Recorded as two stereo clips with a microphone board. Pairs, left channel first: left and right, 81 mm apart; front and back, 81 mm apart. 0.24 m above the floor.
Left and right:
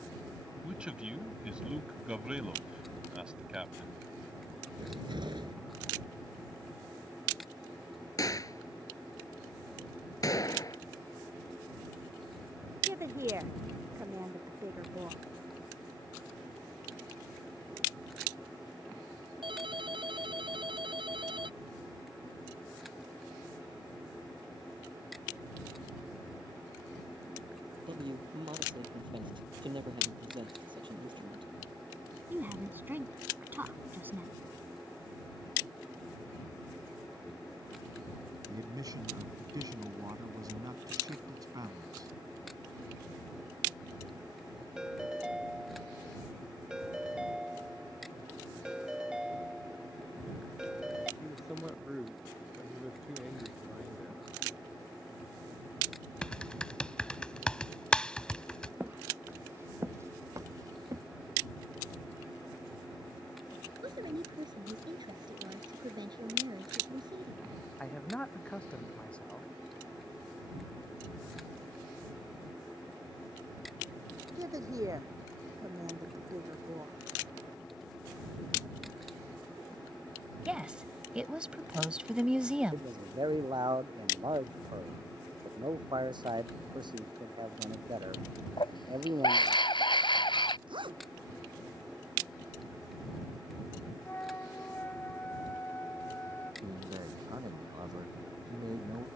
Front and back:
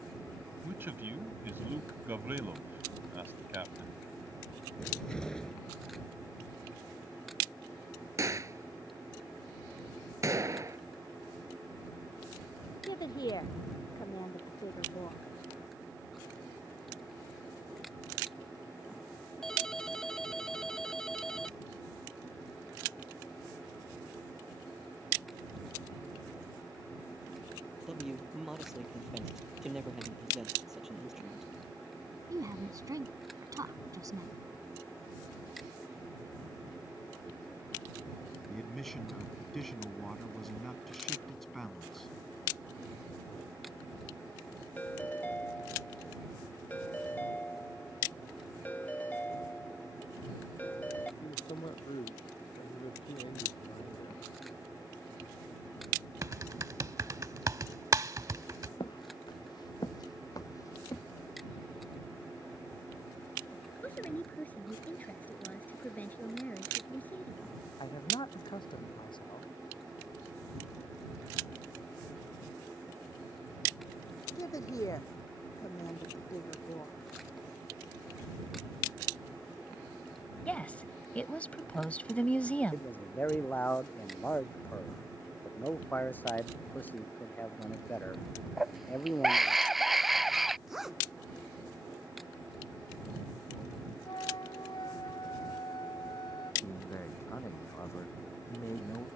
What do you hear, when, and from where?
0.6 s a man speaking: 155° right
4.8 s a cupboard door: 80° right
8.2 s a gunshot: 130° left
12.8 s a woman speaking: 35° right
19.4 s a ringtone: 85° right
27.9 s a man speaking: 95° right
32.3 s a woman speaking: 150° right
38.5 s a man speaking: 85° right
44.8 s a ringtone: 25° right
51.2 s a man speaking: 5° right
56.2 s typing on a keyboard: 165° left
58.8 s footsteps: 25° right; by 61.0 s 50° right
63.8 s a woman speaking: 70° right
67.8 s a man speaking: 15° left
74.3 s a woman speaking: 45° right
80.5 s a woman speaking: 35° right
82.7 s a man speaking: 65° right
88.6 s a scream: 95° left
90.7 s a zipper: 95° right
94.0 s a flute: 25° left
96.6 s a man speaking: 55° right